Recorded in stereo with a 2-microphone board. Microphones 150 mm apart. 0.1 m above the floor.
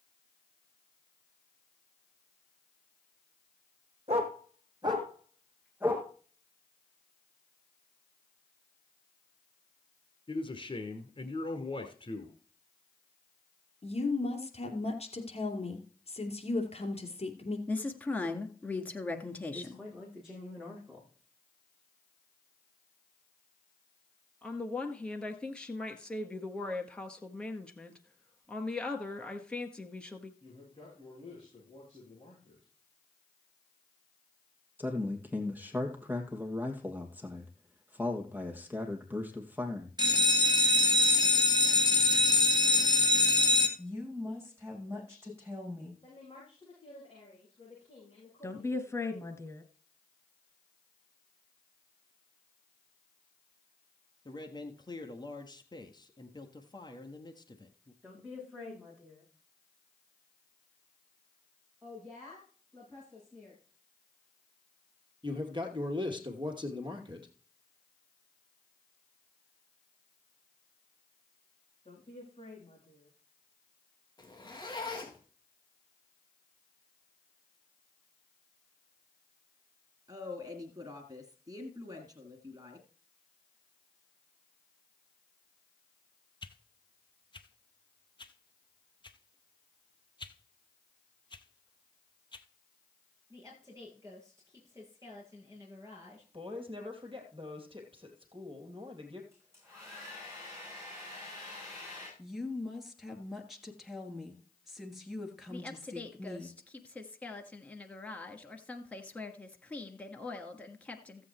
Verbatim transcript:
It is a shame, and your own wife, too. You must have much to tell me, since you have come to seek me. Missus Prime reads her recantation. It's quite like the genuine article. On the one hand, I think she might save you the worry of household management. On the other, I fancy we shall be... You have got your list of what's in the market. Suddenly came the sharp crack of a rifle outside, followed by a scattered burst of firing. You must have much to tell me. Then they marched to the field of Ares, where the king and the queen... Don't be afraid, my dear. The red men cleared a large space and built a fire in the midst of it. Don't be afraid, my dear. Oh, yeah? Lepresto sneered. You have got your list of what's in the market. Don't be afraid, my dear. Oh, any good office. The influential, if you like. The up-to-date ghost keeps his skeleton in a garage. Boys never forget those tips at school, nor the gift. You must have much to tell me, since you have come to seek me. The up-to-date ghost keeps his skeleton in a garage or someplace where it is cleaned and oiled and kept in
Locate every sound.
4.1 s a dog barking: 45° right (ahead or behind), 2 m; by 6.1 s 10° right (ahead or behind), 2.5 m
10.3 s a man speaking: 35° left (ahead or behind), 1.3 m
13.8 s a woman speaking: 45° left (ahead or behind), 2.5 m
17.7 s a woman speaking: 10° left (ahead or behind), 1.3 m
19.5 s a man speaking: 5° right (ahead or behind), 8 m
24.4 s a woman speaking: 5° left (ahead or behind), 1.5 m
30.4 s a man speaking: 30° left (ahead or behind), 7.5 m
34.8 s a man speaking: 10° right (ahead or behind), 2.5 m
40.0 s a bell: 30° right (ahead or behind), 1.6 m
43.8 s a woman speaking: 15° right (ahead or behind), 7 m
46.0 s a woman speaking: 35° left (ahead or behind), 7.5 m
48.4 s a woman speaking: 20° left (ahead or behind), 1.2 m
54.2 s a man speaking: 30° left (ahead or behind), 1.7 m
58.0 s a woman speaking: 5° right (ahead or behind), 7 m
61.8 s a woman speaking: 5° left (ahead or behind), 7.5 m
65.2 s a man speaking: 30° right (ahead or behind), 2.5 m
71.8 s a woman speaking: 40° left (ahead or behind), 5 m
74.2 s a zipper: 25° left (ahead or behind), 2.5 m
80.1 s a woman speaking: 25° right (ahead or behind), 1.9 m
86.4 s a whoosh: 30° left (ahead or behind), 0.8 m
93.3 s a woman speaking: 20° right (ahead or behind), 9 m
96.3 s a woman speaking: 35° right (ahead or behind), 3 m
99.3 s a hair dryer: 15° right (ahead or behind), 8 m
102.2 s a woman speaking: centre (ahead or behind), 1.9 m
105.5 s a woman speaking: 10° left (ahead or behind), 1.4 m